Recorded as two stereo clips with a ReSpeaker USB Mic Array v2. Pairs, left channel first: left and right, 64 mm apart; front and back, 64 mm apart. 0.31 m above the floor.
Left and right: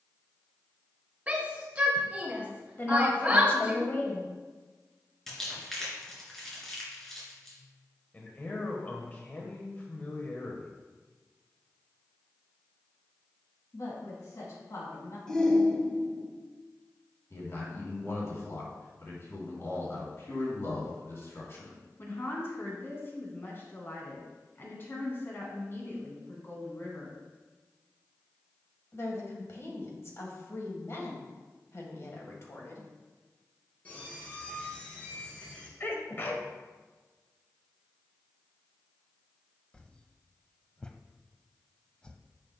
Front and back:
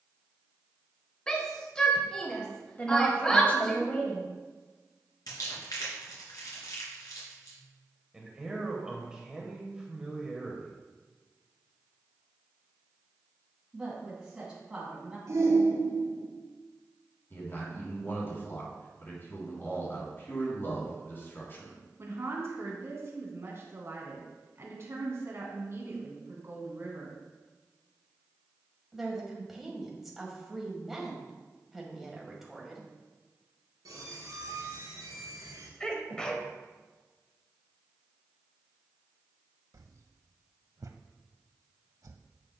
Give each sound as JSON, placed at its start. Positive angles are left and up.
{"t": 1.3, "sound": "a shout", "azimuth_deg": -65, "distance_m": 1.3}
{"t": 2.8, "sound": "a woman speaking", "azimuth_deg": 50, "distance_m": 1.8}
{"t": 5.3, "sound": "crumpling", "azimuth_deg": 5, "distance_m": 3.0}
{"t": 8.1, "sound": "a man speaking", "azimuth_deg": 115, "distance_m": 1.3}
{"t": 13.7, "sound": "a woman speaking", "azimuth_deg": 105, "distance_m": 2.5}
{"t": 15.3, "sound": "a shout", "azimuth_deg": 170, "distance_m": 1.9}
{"t": 17.3, "sound": "a man speaking", "azimuth_deg": 50, "distance_m": 3.0}
{"t": 22.0, "sound": "a woman speaking", "azimuth_deg": 140, "distance_m": 2.5}
{"t": 28.9, "sound": "a woman speaking", "azimuth_deg": 95, "distance_m": 1.9}
{"t": 33.9, "sound": "a squeak", "azimuth_deg": 160, "distance_m": 2.5}
{"t": 35.8, "sound": "a sneeze", "azimuth_deg": 65, "distance_m": 1.2}
{"t": 39.7, "sound": "a whoosh", "azimuth_deg": 165, "distance_m": 0.6}